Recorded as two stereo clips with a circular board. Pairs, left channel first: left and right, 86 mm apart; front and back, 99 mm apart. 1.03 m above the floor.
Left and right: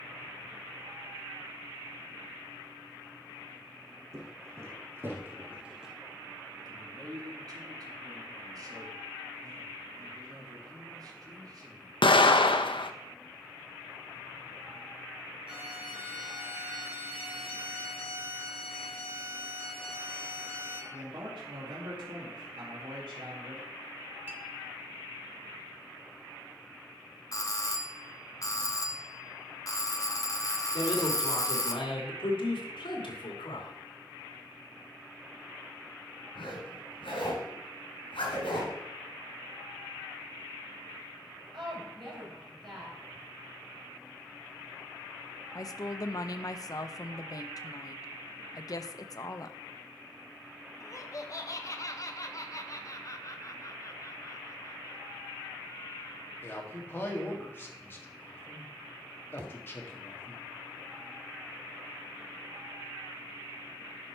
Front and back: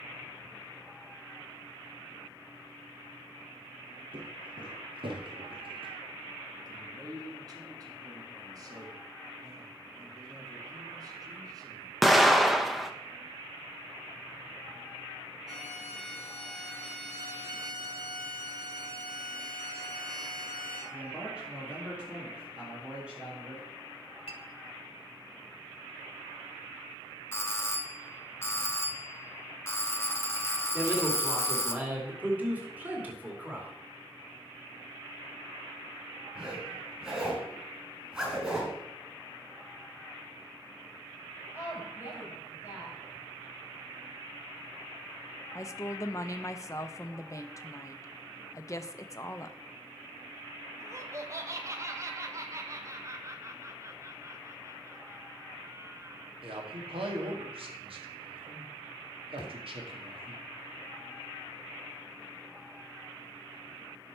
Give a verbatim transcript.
We embarked November twentieth on our voyage down the river. The little plot of land produced plentiful crop. Oh, never mind that. I stole the money myself from the bank tonight. I guess it's all up. The occupy orders, said Mister Coffin, after checking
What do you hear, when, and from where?
4.1 s footsteps: 140° right, 4 m; by 5.9 s 175° right, 2.0 m
6.7 s a man speaking: 130° right, 2 m
12.0 s an explosion: 90° left, 0.7 m
15.5 s a violin: 85° right, 3 m
20.9 s a man speaking: 100° right, 2 m
24.3 s a clink: 25° right, 1.6 m
27.3 s a doorbell: 60° left, 0.9 m
30.7 s a man speaking: 105° left, 2.5 m
36.4 s a zipper: 100° left, 3.5 m
41.5 s a woman speaking: 110° right, 5.5 m
45.5 s a woman speaking: 55° left, 0.6 m
50.8 s laughter: 130° left, 1.1 m
56.4 s a man speaking: 155° left, 1.7 m
59.4 s a thud: 35° right, 2 m